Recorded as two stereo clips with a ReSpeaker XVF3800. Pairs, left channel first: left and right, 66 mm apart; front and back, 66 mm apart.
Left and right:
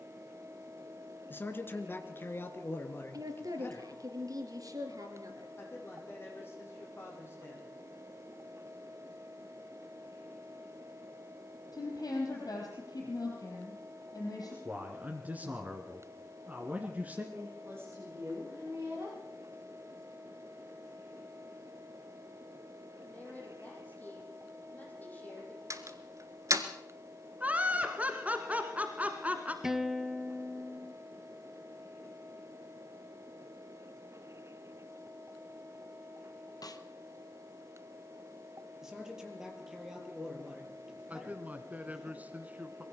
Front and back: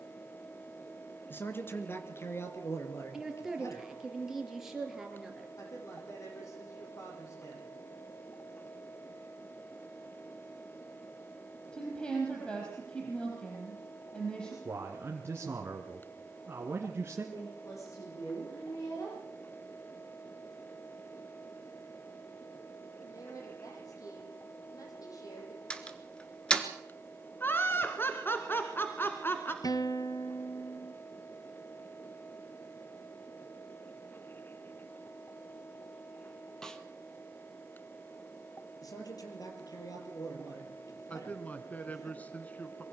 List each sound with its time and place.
1.3 s a man speaking: 45° left, 1.9 m; by 3.9 s 40° left, 3.5 m
3.1 s a woman speaking: 95° right, 3.5 m
5.6 s a man speaking: 35° left, 8 m
11.7 s a woman speaking: 75° left, 5.5 m
14.7 s a man speaking: 150° right, 1.9 m
17.4 s a woman speaking: 35° right, 9.5 m
23.0 s a woman speaking: 25° left, 7 m
25.7 s a door slam: 70° right, 1.8 m
27.4 s laughter: 35° right, 1.3 m
29.6 s a guitar: 5° right, 0.9 m
36.6 s a snare drum: 80° left, 1.5 m
38.8 s a man speaking: 10° right, 4.5 m
41.1 s a man speaking: 45° right, 1.3 m